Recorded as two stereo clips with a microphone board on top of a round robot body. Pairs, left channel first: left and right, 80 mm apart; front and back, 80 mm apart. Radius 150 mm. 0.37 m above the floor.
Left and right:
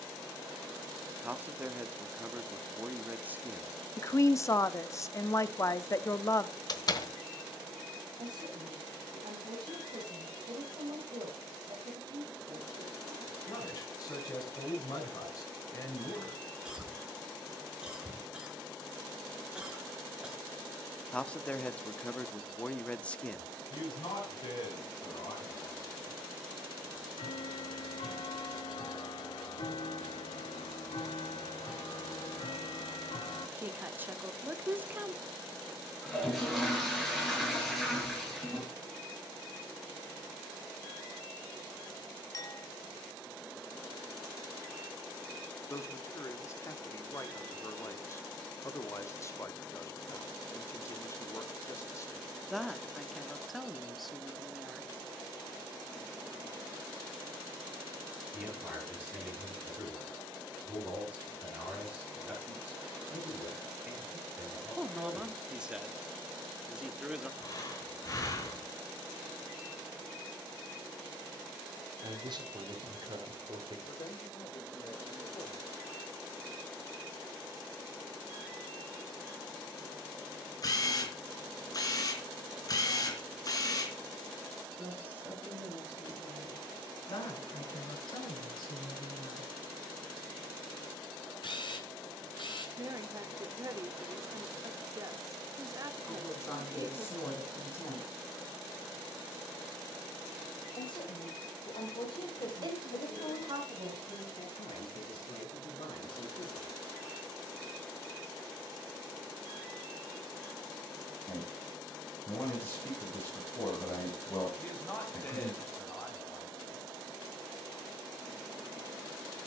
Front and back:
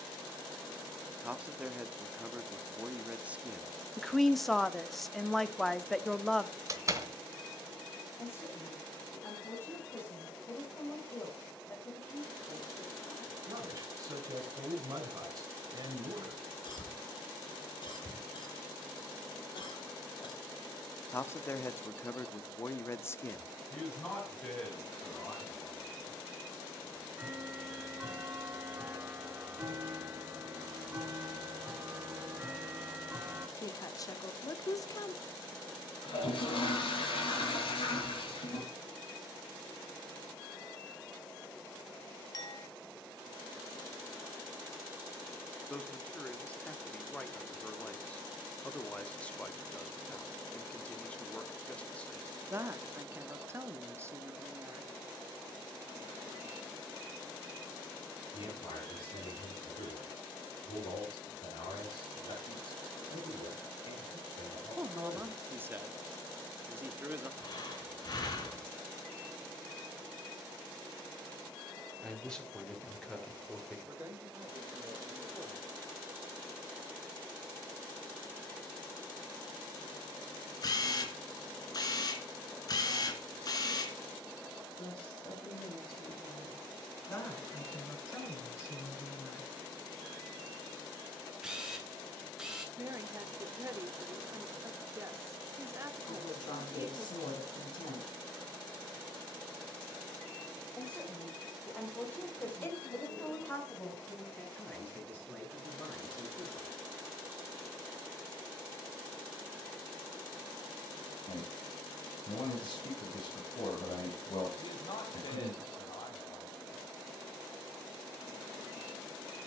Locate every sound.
1.2 s a man speaking: 130° right, 1.1 m
4.0 s a woman speaking: 85° left, 0.9 m
6.7 s a door slam: 130° left, 1.6 m
8.2 s a woman speaking: 60° right, 3 m
13.5 s a man speaking: 135° left, 4 m
16.6 s a cough: 10° right, 3 m
21.1 s a man speaking: 25° left, 0.9 m
23.7 s a man speaking: 65° left, 5 m
26.9 s ticking: 110° left, 1.6 m
33.6 s a woman speaking: 30° right, 1.2 m
36.0 s a toilet flushing: straight ahead, 6 m
42.3 s a clink: 40° left, 1.8 m
45.7 s a man speaking: 65° left, 1.6 m
52.5 s a woman speaking: straight behind, 1.4 m
58.3 s a man speaking: 15° right, 7.5 m
64.8 s a man speaking: 160° right, 1.2 m
67.4 s breathing: 40° left, 3 m
72.0 s a man speaking: 80° right, 2.5 m
73.9 s a man speaking: 120° left, 2 m
80.6 s a camera shutter: 45° left, 3 m
84.8 s a woman speaking: 15° right, 7.5 m
87.1 s a woman speaking: 55° left, 6.5 m
91.4 s a camera shutter: 95° left, 3 m
92.8 s a woman speaking: 130° right, 1.5 m
96.1 s a woman speaking: 25° left, 4.5 m
100.8 s a woman speaking: 75° left, 2 m
102.4 s a woman speaking: 60° right, 4 m
104.4 s a man speaking: 70° left, 5.5 m
111.3 s a man speaking: 25° left, 4 m
114.6 s a man speaking: 20° left, 4 m